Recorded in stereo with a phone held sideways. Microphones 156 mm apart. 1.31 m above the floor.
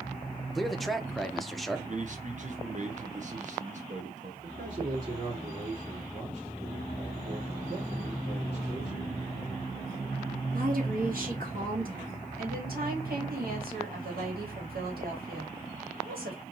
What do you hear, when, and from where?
0.6 s a man speaking: centre (ahead or behind), 0.7 m
1.9 s a man speaking: 55° right (ahead or behind), 1.0 m
4.4 s a man speaking: 55° right (ahead or behind), 3 m
10.5 s a woman speaking: 70° right (ahead or behind), 2 m
12.4 s a woman speaking: 80° right, 2.5 m